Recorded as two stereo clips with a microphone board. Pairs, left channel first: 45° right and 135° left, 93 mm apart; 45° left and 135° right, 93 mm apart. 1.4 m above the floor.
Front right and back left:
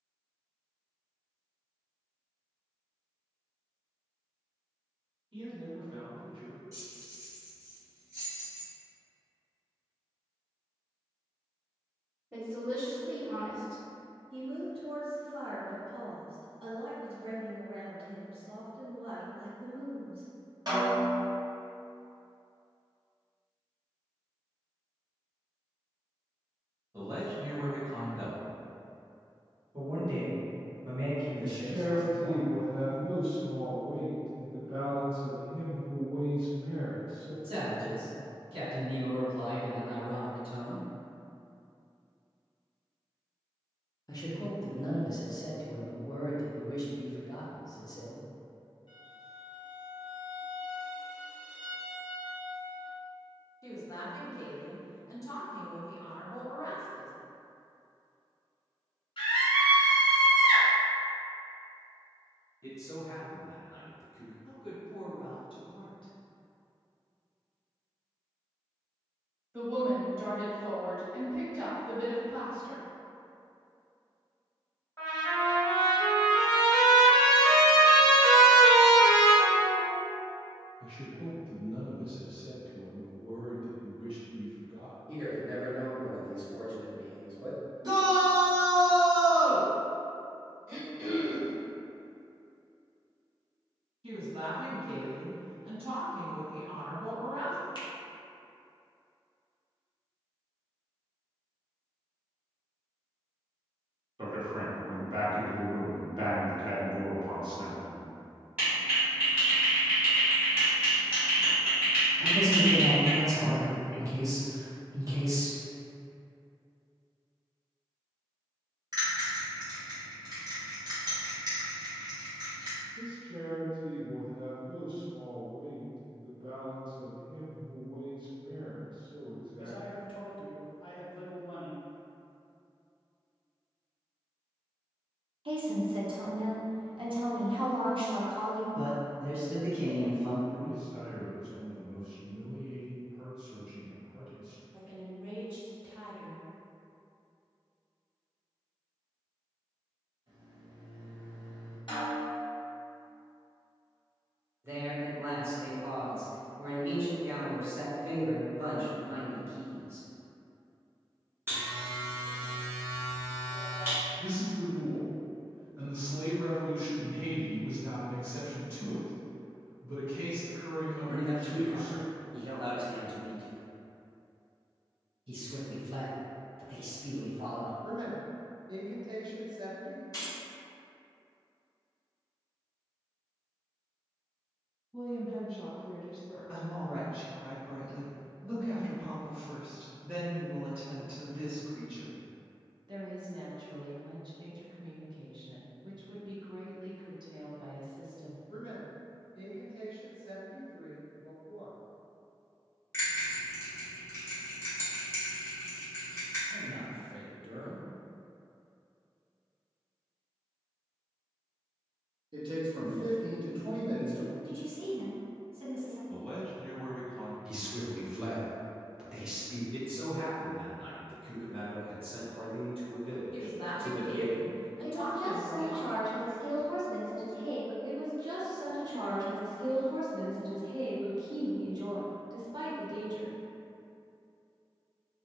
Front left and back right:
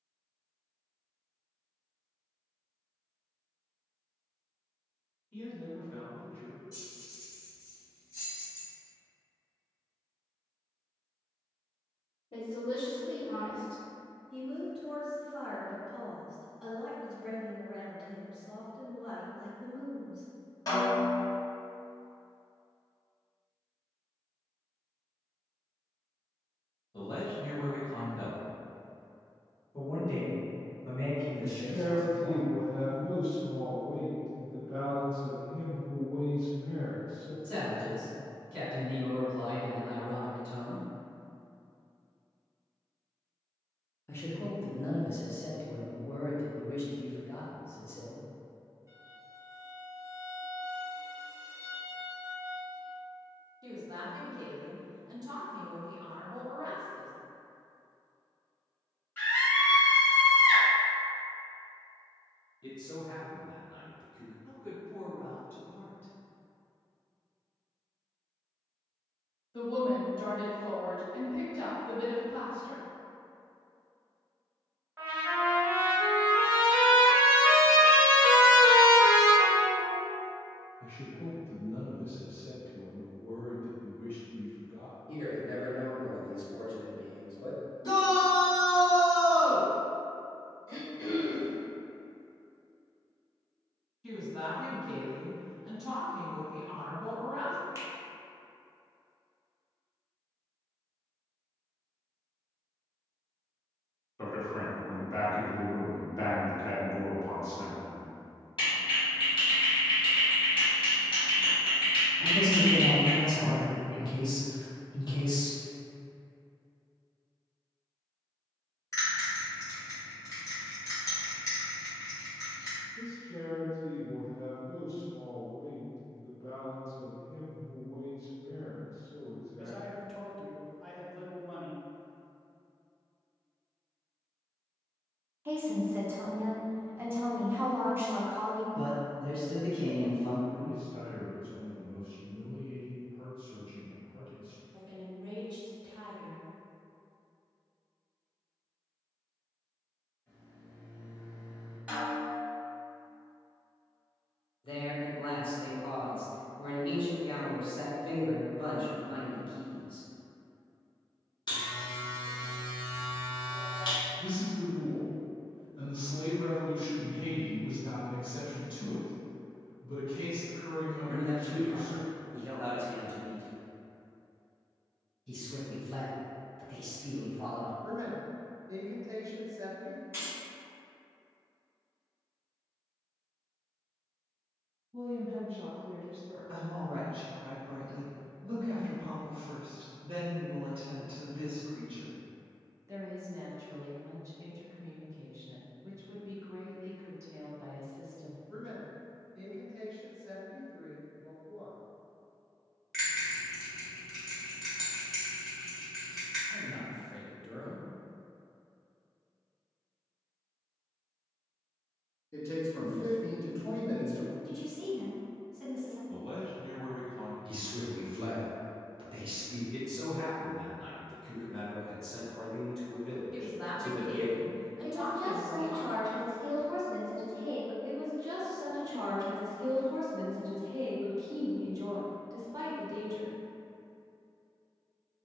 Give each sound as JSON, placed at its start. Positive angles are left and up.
{"t": 5.3, "sound": "a man speaking", "azimuth_deg": 115, "distance_m": 1.1}
{"t": 6.7, "sound": "keys jangling", "azimuth_deg": 85, "distance_m": 1.3}
{"t": 12.3, "sound": "a woman speaking", "azimuth_deg": 60, "distance_m": 0.9}
{"t": 14.3, "sound": "a woman speaking", "azimuth_deg": 140, "distance_m": 1.3}
{"t": 20.7, "sound": "a snare drum", "azimuth_deg": 90, "distance_m": 0.8}
{"t": 26.9, "sound": "a man speaking", "azimuth_deg": 75, "distance_m": 1.2}
{"t": 29.7, "sound": "a man speaking", "azimuth_deg": 95, "distance_m": 1.0}
{"t": 31.4, "sound": "a man speaking", "azimuth_deg": 140, "distance_m": 1.3}
{"t": 37.4, "sound": "a man speaking", "azimuth_deg": 125, "distance_m": 1.3}
{"t": 44.1, "sound": "a man speaking", "azimuth_deg": -10, "distance_m": 0.6}
{"t": 48.9, "sound": "a violin", "azimuth_deg": -80, "distance_m": 0.7}
{"t": 53.6, "sound": "a woman speaking", "azimuth_deg": -95, "distance_m": 0.6}
{"t": 59.2, "sound": "a scream", "azimuth_deg": -25, "distance_m": 0.5}
{"t": 62.6, "sound": "a man speaking", "azimuth_deg": 10, "distance_m": 0.7}
{"t": 64.5, "sound": "a woman speaking", "azimuth_deg": -20, "distance_m": 0.9}
{"t": 69.5, "sound": "a woman speaking", "azimuth_deg": 70, "distance_m": 1.2}
{"t": 75.0, "sound": "a trumpet", "azimuth_deg": -75, "distance_m": 1.2}
{"t": 80.8, "sound": "a man speaking", "azimuth_deg": 115, "distance_m": 1.1}
{"t": 85.1, "sound": "a man speaking", "azimuth_deg": 70, "distance_m": 0.7}
{"t": 87.8, "sound": "a shout", "azimuth_deg": 90, "distance_m": 1.2}
{"t": 90.7, "sound": "throat clearing", "azimuth_deg": 80, "distance_m": 1.4}
{"t": 94.0, "sound": "a woman speaking", "azimuth_deg": 140, "distance_m": 1.4}
{"t": 97.8, "sound": "a finger snap", "azimuth_deg": -75, "distance_m": 0.6}
{"t": 104.2, "sound": "a man speaking", "azimuth_deg": 100, "distance_m": 0.9}
{"t": 108.6, "sound": "a clap", "azimuth_deg": 65, "distance_m": 1.2}
{"t": 112.2, "sound": "a woman speaking", "azimuth_deg": 85, "distance_m": 0.8}
{"t": 118.9, "sound": "a bell", "azimuth_deg": 95, "distance_m": 1.1}
{"t": 123.0, "sound": "a man speaking", "azimuth_deg": 100, "distance_m": 0.6}
{"t": 129.6, "sound": "a man speaking", "azimuth_deg": -40, "distance_m": 0.6}
{"t": 135.4, "sound": "a woman speaking", "azimuth_deg": 160, "distance_m": 0.6}
{"t": 138.8, "sound": "a man speaking", "azimuth_deg": 65, "distance_m": 1.3}
{"t": 140.5, "sound": "a man speaking", "azimuth_deg": 50, "distance_m": 1.0}
{"t": 144.7, "sound": "a woman speaking", "azimuth_deg": -150, "distance_m": 0.6}
{"t": 150.3, "sound": "a microwave", "azimuth_deg": 110, "distance_m": 1.1}
{"t": 151.9, "sound": "a snare drum", "azimuth_deg": -60, "distance_m": 1.0}
{"t": 154.6, "sound": "a man speaking", "azimuth_deg": 70, "distance_m": 0.9}
{"t": 161.5, "sound": "a buzzer", "azimuth_deg": 70, "distance_m": 0.8}
{"t": 164.2, "sound": "a man speaking", "azimuth_deg": 65, "distance_m": 1.2}
{"t": 171.1, "sound": "a man speaking", "azimuth_deg": 160, "distance_m": 0.7}
{"t": 175.3, "sound": "a man speaking", "azimuth_deg": 135, "distance_m": 1.4}
{"t": 177.8, "sound": "a woman speaking", "azimuth_deg": 175, "distance_m": 0.5}
{"t": 180.1, "sound": "keys jangling", "azimuth_deg": -80, "distance_m": 0.7}
{"t": 184.9, "sound": "a woman speaking", "azimuth_deg": -125, "distance_m": 1.2}
{"t": 186.5, "sound": "a woman speaking", "azimuth_deg": -125, "distance_m": 0.9}
{"t": 192.9, "sound": "a woman speaking", "azimuth_deg": 170, "distance_m": 0.6}
{"t": 198.5, "sound": "a woman speaking", "azimuth_deg": -50, "distance_m": 1.0}
{"t": 202.9, "sound": "a bell", "azimuth_deg": -45, "distance_m": 1.0}
{"t": 206.5, "sound": "a man speaking", "azimuth_deg": 140, "distance_m": 0.5}
{"t": 212.3, "sound": "a man speaking", "azimuth_deg": 105, "distance_m": 0.8}
{"t": 214.4, "sound": "a woman speaking", "azimuth_deg": 140, "distance_m": 1.4}
{"t": 216.1, "sound": "a man speaking", "azimuth_deg": 35, "distance_m": 0.8}
{"t": 217.4, "sound": "a man speaking", "azimuth_deg": -145, "distance_m": 0.8}
{"t": 219.7, "sound": "a man speaking", "azimuth_deg": 130, "distance_m": 1.2}
{"t": 223.3, "sound": "a woman speaking", "azimuth_deg": -50, "distance_m": 0.7}
{"t": 224.8, "sound": "a woman speaking", "azimuth_deg": -85, "distance_m": 0.8}
{"t": 227.8, "sound": "a woman speaking", "azimuth_deg": 175, "distance_m": 0.7}